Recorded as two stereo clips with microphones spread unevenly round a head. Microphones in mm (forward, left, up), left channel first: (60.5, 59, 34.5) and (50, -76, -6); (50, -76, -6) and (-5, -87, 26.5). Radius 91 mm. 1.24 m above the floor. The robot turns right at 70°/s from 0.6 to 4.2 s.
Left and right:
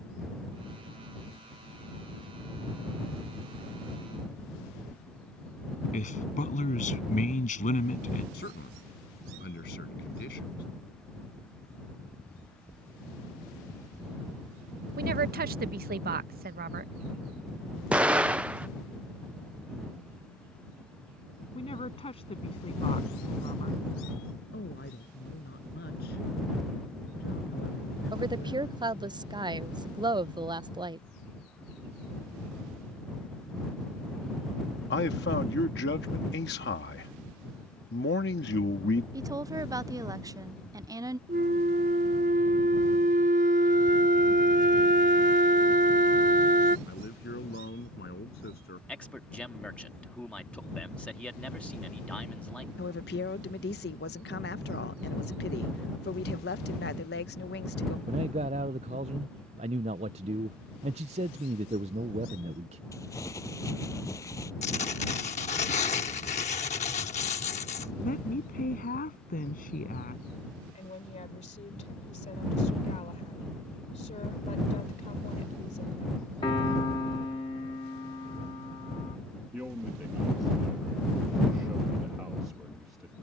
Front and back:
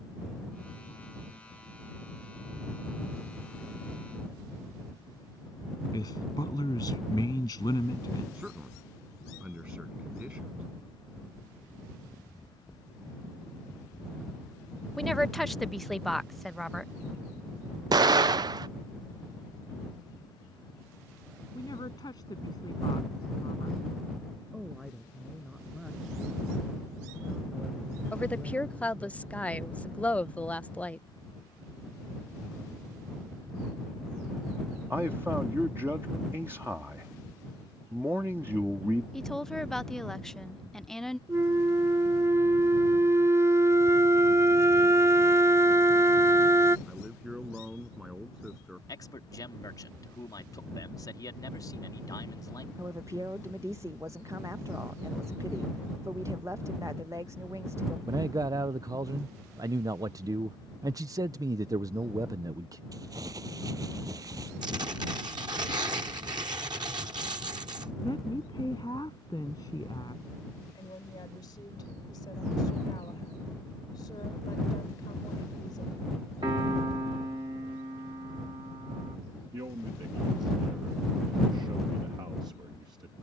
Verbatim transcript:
If butlers mange liniment and certainly under certain conditions. We never touched the beastly box, said Robert. We never touched the beastly box, said Robert. Oh, I don't know, not much. Over the pure cloudless sky was the glow of the last light. I have found your judgment ace high. Mornings you will read. He told her about the election, and Anna. I live here alone with my old sister. Expert gem merchant to whom I took them said he had never seen any diamonds like. However, Piero de Medici wasn't come after all, and it was a pity, for we'd have left him neither legs nor wings to go. When I got out of the cauldron, I knew not what to do, and she said to me that there was no weapon that would kill. Let me pay half, then, she asked. And when he had received, he said unto Sir Galahad, Sir, let no come of it reason. The only thing I can say, show me the house where you stick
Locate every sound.
5.9 s a man speaking: 60° left
8.3 s a man speaking: 110° left
15.0 s a woman speaking: 80° right
17.9 s an explosion: 155° right
21.6 s a woman speaking: 40° left
24.5 s a woman speaking: 105° left
28.1 s a woman speaking: 45° right
34.9 s a man speaking: 110° left
39.1 s a woman speaking: 45° right
41.3 s a flute: 150° right
46.9 s a man speaking: 105° left
48.9 s a man speaking: 5° left
52.8 s a woman speaking: 120° left
58.1 s a man speaking: 135° right
62.9 s crumpling: 160° left
64.6 s tearing paper: 140° left
68.0 s a woman speaking: 70° left
70.7 s a woman speaking: 50° left
76.4 s a piano: 155° left
79.5 s a man speaking: straight behind